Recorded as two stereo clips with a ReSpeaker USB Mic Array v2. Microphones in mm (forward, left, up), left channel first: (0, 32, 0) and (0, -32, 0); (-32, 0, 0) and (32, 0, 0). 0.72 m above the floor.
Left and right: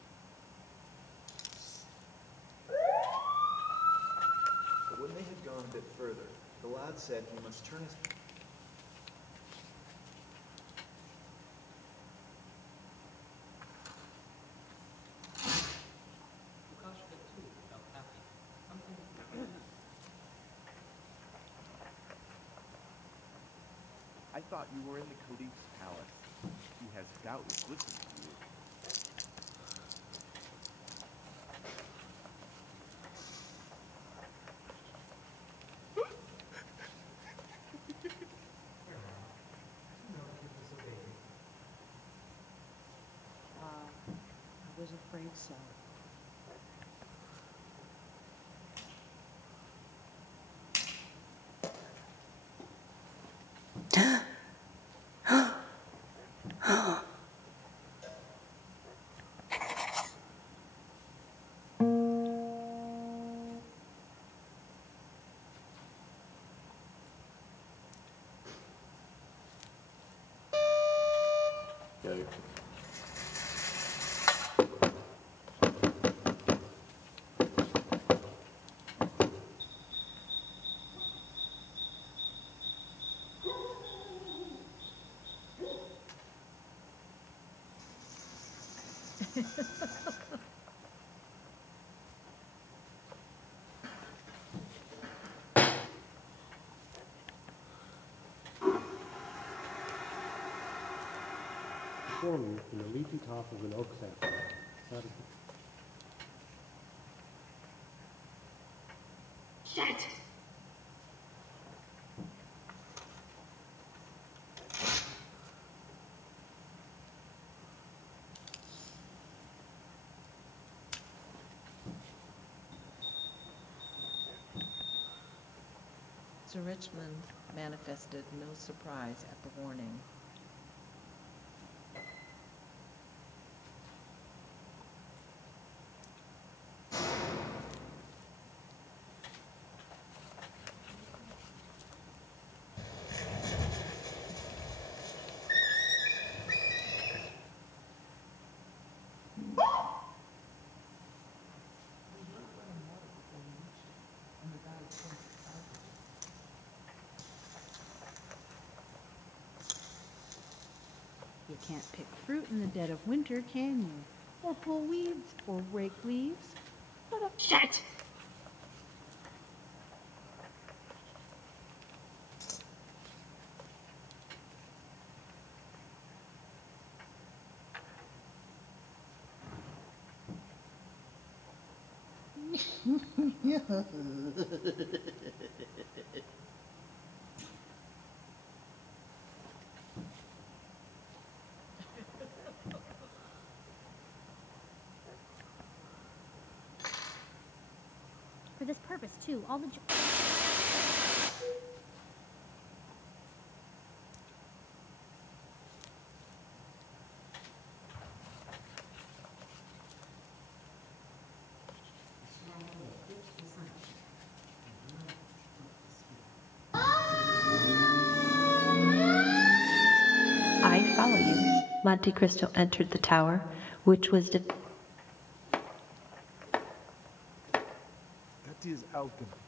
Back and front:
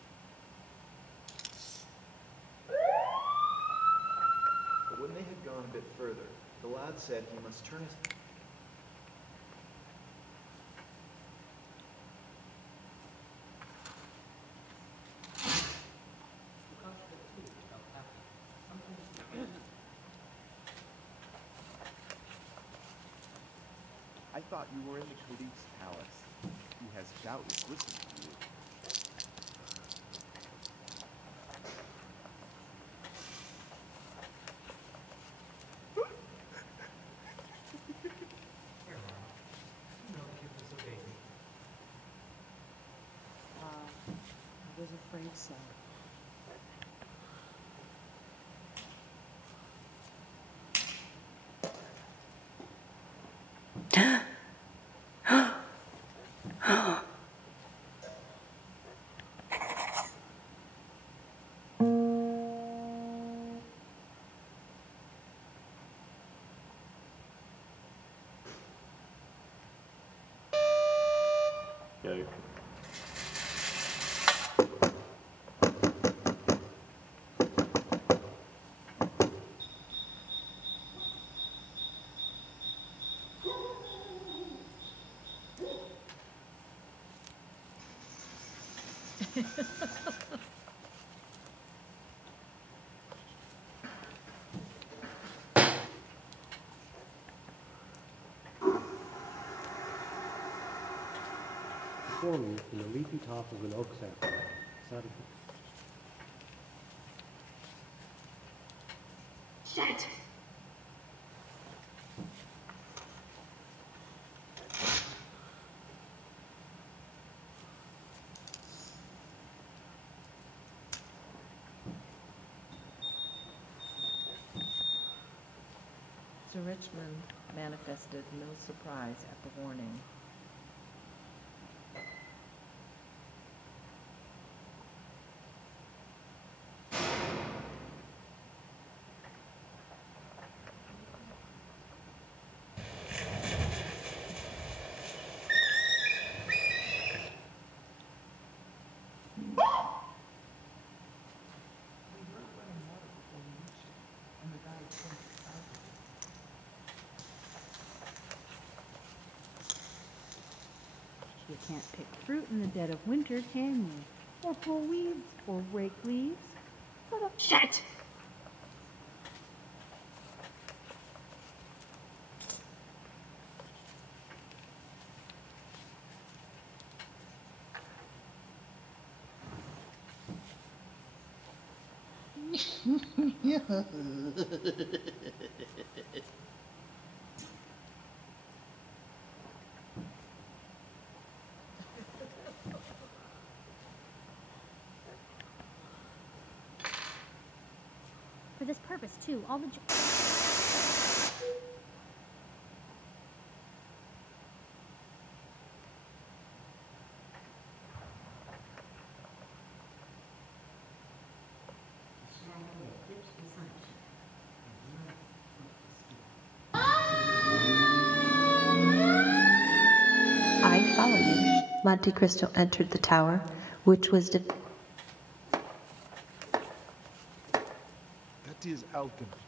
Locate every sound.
1.3 s tape being pulled: 95° left, 2 m
2.7 s a siren: 120° left, 5 m; by 4.8 s 85° left, 4 m
4.9 s a man speaking: 60° right, 3 m
8.0 s a finger snap: 100° right, 0.7 m
13.6 s tearing paper: 75° right, 5.5 m
16.7 s a man speaking: 175° left, 8 m
19.1 s a cough: 65° left, 1.8 m
24.3 s a man speaking: 35° right, 0.9 m
27.5 s chewing: 70° left, 0.5 m
31.6 s a snare drum: 155° left, 4 m
33.1 s frying: 80° left, 2.5 m
36.0 s a giggle: straight behind, 0.6 m
38.8 s a man speaking: 105° left, 6 m
43.6 s a woman speaking: 155° left, 1.4 m
48.8 s a clap: 55° right, 5 m
51.6 s a splash: 140° left, 4.5 m
53.9 s a gasp: 115° right, 0.8 m
58.0 s a cowbell: 170° left, 7.5 m
59.5 s writing: 10° left, 0.6 m
61.8 s a guitar: 10° right, 0.9 m
68.5 s a snare drum: 130° right, 2.5 m
70.5 s an alarm: 80° right, 4 m
72.0 s a rattle: 80° left, 1.6 m
74.6 s knocking: 150° left, 0.7 m
79.6 s a dog barking: 150° left, 5 m
86.1 s a ringtone: 140° left, 7 m
87.8 s a dropped coin: 110° left, 5 m
89.2 s a giggle: 100° left, 0.6 m
93.8 s dishes clattering: 120° right, 9.5 m
95.6 s a snare drum: 50° left, 0.6 m
98.6 s a toilet flushing: 175° left, 1.9 m
102.1 s a man speaking: 85° left, 1.3 m
104.2 s a piano: 155° right, 3.5 m
109.7 s a shout: 35° right, 2.5 m
112.7 s tearing paper: 55° right, 2.5 m
118.3 s tape being pulled: 160° left, 1.3 m
122.7 s a fire alarm: 80° right, 7.5 m
126.5 s a woman speaking: 170° left, 1.2 m
131.9 s a piano: 140° left, 5.5 m
136.9 s a door slam: 110° left, 5.5 m
140.6 s a child speaking: 175° right, 8 m
142.8 s a bird: 80° left, 3 m
149.4 s a scream: 75° left, 1.6 m
152.1 s a woman speaking: 95° right, 4 m
154.9 s frying: 70° right, 2.5 m
161.5 s a woman speaking: straight behind, 0.6 m
167.4 s a shout: 135° right, 0.9 m
172.4 s scissors: 120° left, 0.9 m
177.7 s a drawer: 35° right, 2 m
182.4 s laughter: 80° right, 1.3 m
187.4 s a clunk: 35° right, 2.0 m
191.8 s a giggle: 160° right, 3 m
196.8 s cutlery clinking: 75° left, 1.7 m
198.6 s a woman speaking: 140° left, 0.6 m
199.9 s a hiss: 150° right, 1.9 m
201.4 s a cowbell: 100° right, 7 m
207.9 s an explosion: 155° left, 3.5 m
212.2 s a woman speaking: 65° right, 9.5 m
216.7 s a siren: 110° left, 2 m; by 221.6 s 105° right, 1.4 m
220.6 s a woman speaking: 150° left, 1.1 m
224.5 s chopping: 20° left, 1.0 m
228.4 s a man speaking: 80° left, 0.8 m